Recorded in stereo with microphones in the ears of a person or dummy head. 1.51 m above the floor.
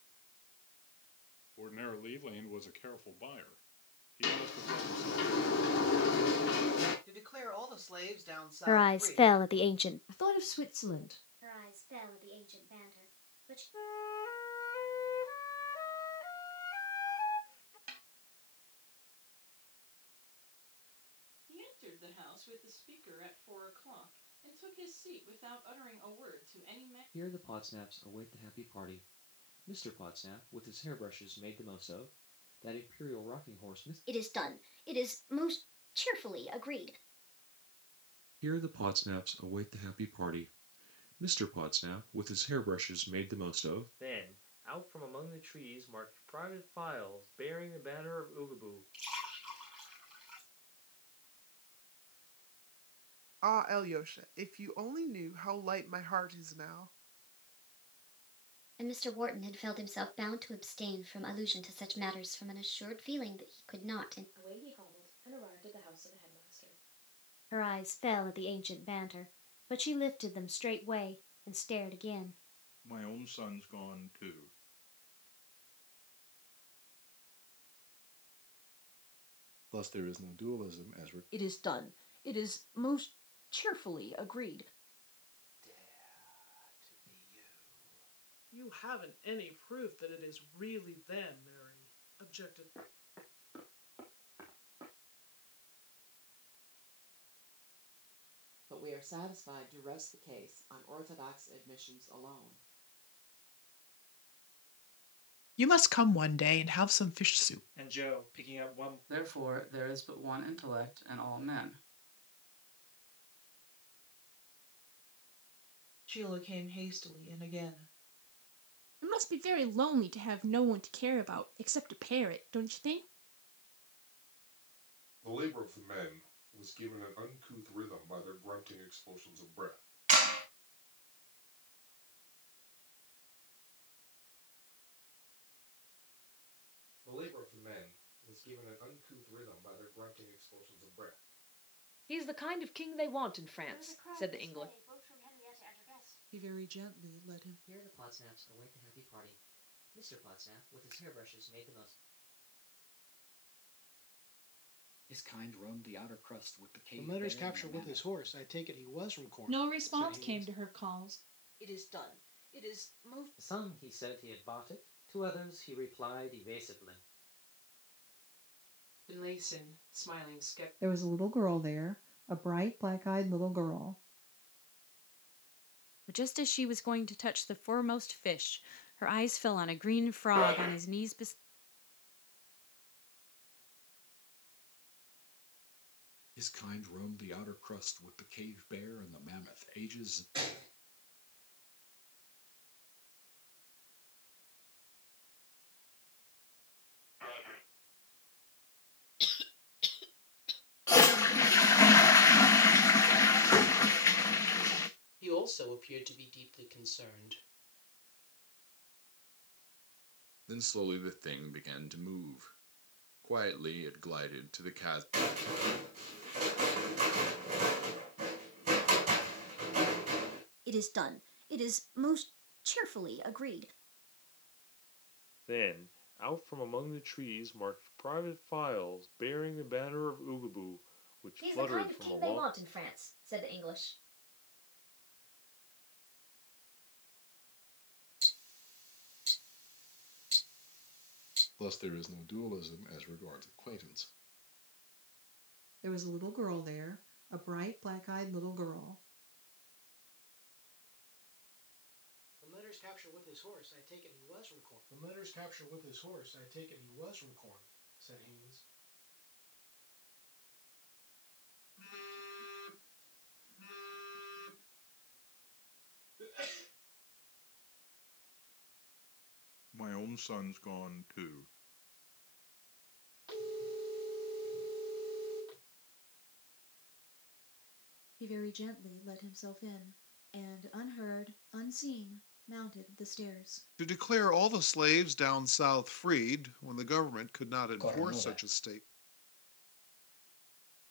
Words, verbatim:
Ordinarily, Leland was a careful buyer. He must have let to declare all the slaves down south. Her eyes free. fell at the ancient. I thought of Switzerland. Her eyes fell at the ancient banter, but she... He entered the house with the speaker at four o'clock and took his seat without uttering a word to any man. Here the Podsnaps await the happy party. Mister Podsnap, with his hairbrushes made the most of, that imperial rocking horse... It is done. It is most cheerfully agreed. Here the Podsnaps await the happy party. Mister Podsnap, with his hairbrushes made the most of... Then, out from among the trees marched private files bearing the banner of Oogaboo. Ah, Alyosha, if you only knew how light my heart is now. And Mister Wharton had felt himself bound to abstain from allusion to such matters from an assured feeling that he could not. In Away he hobbled, and arrived at the house of the headmaster. Her eyes fell at the ancient banter, but she lifted them straightway and stared again. My own son's gone too. Thus there is no dualism as re- It is done. It is most cheerfully agreed. You haven't any proof that it is really them, Mary, objected. But we are satisfied to rest the case on orthodox admissions alone. You must come one day and have some fish soup. And Joe, picking up one... Therefore, there is but one intellect in all men. Sheila came hastily in again. It must be very lonely to have no one to care about except a parrot, don't you think? The labor of the men was given an uncouth rhythm by their grunting expulsions of breath. The labor of the men was given an uncouth rhythm by their grunting expulsions of breath. He's the kind of king they want in France, said the English. He very gently led him. Here the Podsnaps await the happy party. Mister Podsnap, with his hairbrushes, made the most. His kind roamed the outer crust with the cave. The letters captured with his horse. I take it he was from Cornwall. No response so came was... to her calls. It is done. It is most... To some he said he had bought it. To others he replied evasively. Finlayson, smiling skeptically. There was a little girl there, a bright, black-eyed little girl. But just as she was going to touch the foremost fish, her eyes fell on a green frog on his knees beside. His kind roamed the outer crust with the cave bear and the mammoth ages. He also appeared to be deeply concerned. Then slowly the thing began to move. Quietly it glided to the chasm. It is done. It is most cheerfully agreed. Then, out from among the trees marched private files bearing the banner of Oogaboo, which He's fluttered the kind of from king a they want in France, said the English. Thus there is no dualism as regards acquaintance. There was a little girl there, a bright, black-eyed little girl. The letters captured with his horse, I take it he was from Corn. The letters captured with his horse, I take it he was from Corn, said Haynes. My own son's gone too. He very gently let himself in, and unheard, unseen, mounted the stairs. To declare all the slaves down south freed, when the government could not enforce such a state.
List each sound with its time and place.
1.6 s a man speaking: 40° left (ahead or behind), 1.7 m
4.2 s a sliding door: 65° left (ahead or behind), 2.5 m
7.1 s a man speaking: 5° right (ahead or behind), 4.5 m
8.7 s a woman speaking: 40° left (ahead or behind), 0.6 m
10.1 s a woman speaking: 90° left, 1.0 m
11.4 s a woman speaking: 45° right (ahead or behind), 3.5 m
13.7 s a flute: 25° left (ahead or behind), 0.7 m
17.9 s a snare drum: 40° right (ahead or behind), 1.4 m
21.5 s a woman speaking: 30° right (ahead or behind), 5 m
27.1 s a man speaking: 35° left (ahead or behind), 1.3 m
34.1 s a woman speaking: 5° right (ahead or behind), 2.5 m
38.4 s a man speaking: 70° right (ahead or behind), 1.0 m
44.0 s a man speaking: 5° right (ahead or behind), 1.9 m
48.9 s a splash: 5° left (ahead or behind), 8 m
53.4 s a woman speaking: 40° right (ahead or behind), 0.7 m
58.8 s a woman speaking: 5° right (ahead or behind), 3 m
64.3 s a woman speaking: 20° right (ahead or behind), 3 m
67.5 s a woman speaking: 40° left (ahead or behind), 1.0 m
72.8 s a man speaking: 50° left (ahead or behind), 1.7 m
79.7 s a man speaking: 35° right (ahead or behind), 1.0 m
81.3 s a woman speaking: 30° left (ahead or behind), 1.0 m
85.6 s whispering: 10° right (ahead or behind), 6.5 m
88.5 s a woman speaking: 90° left, 2 m
92.8 s footsteps: 15° left (ahead or behind), 4 m; by 94.9 s 15° right (ahead or behind), 3.5 m
98.7 s a woman speaking: 20° right (ahead or behind), 1.7 m
105.6 s a woman speaking: 70° left (ahead or behind), 0.9 m
107.8 s a man speaking: 50° left (ahead or behind), 3.5 m
109.1 s a man speaking: 75° right (ahead or behind), 2.5 m
116.1 s a woman speaking: 15° left (ahead or behind), 4 m
119.0 s a woman speaking: 70° right (ahead or behind), 0.5 m
125.2 s a man speaking: 30° right (ahead or behind), 6 m
130.1 s a clap: 35° right (ahead or behind), 3.5 m
137.1 s a man speaking: 35° right (ahead or behind), 5.5 m
142.1 s a woman speaking: centre (ahead or behind), 1.5 m
143.7 s a woman speaking: 5° right (ahead or behind), 8.5 m
146.3 s a woman speaking: 80° right, 1.2 m
147.7 s a man speaking: 5° right (ahead or behind), 6 m
150.9 s scissors: 15° right (ahead or behind), 3.5 m
155.1 s a man speaking: 10° left (ahead or behind), 2.5 m
157.0 s a man speaking: 15° left (ahead or behind), 1.6 m
159.5 s a woman speaking: 35° right (ahead or behind), 1.9 m
161.6 s a woman speaking: 15° left (ahead or behind), 4.5 m
163.4 s a man speaking: 25° left (ahead or behind), 1.7 m
169.1 s a woman speaking: 20° right (ahead or behind), 6.5 m
170.8 s a woman speaking: 10° right (ahead or behind), 0.8 m
176.1 s a woman speaking: 50° left (ahead or behind), 0.6 m
180.3 s a man speaking: 20° right (ahead or behind), 1.6 m
186.4 s a man speaking: 70° left (ahead or behind), 1.8 m
190.3 s a gunshot: 20° right (ahead or behind), 7.5 m
197.2 s a man speaking: 5° left (ahead or behind), 6.5 m
199.2 s a cough: 30° left (ahead or behind), 1.8 m
200.9 s a toilet flushing: 25° left (ahead or behind), 0.8 m
205.2 s a woman speaking: 45° left (ahead or behind), 5 m
210.5 s a man speaking: 80° right, 1.2 m
215.1 s a rattle: 35° right (ahead or behind), 5.5 m
220.7 s a woman speaking: 60° right (ahead or behind), 1.0 m
225.5 s a man speaking: 20° left (ahead or behind), 1.0 m
231.4 s a woman speaking: 15° right (ahead or behind), 8 m
238.2 s ticking: 30° right (ahead or behind), 8.5 m
241.6 s a man speaking: 30° left (ahead or behind), 1.8 m
245.8 s a woman speaking: 65° right (ahead or behind), 1.2 m
252.4 s a man speaking: 5° left (ahead or behind), 6 m
254.9 s a man speaking: 15° right (ahead or behind), 7 m
261.8 s a phone buzzing: 65° left (ahead or behind), 3.5 m
266.2 s a sneeze: 45° right (ahead or behind), 3.5 m
269.7 s a man speaking: 65° left (ahead or behind), 0.8 m
273.3 s a phone ringing: 20° right (ahead or behind), 7.5 m
278.2 s a woman speaking: 75° left (ahead or behind), 2.5 m
283.8 s a man speaking: 60° left (ahead or behind), 0.7 m
287.8 s a man speaking: 55° left (ahead or behind), 1.7 m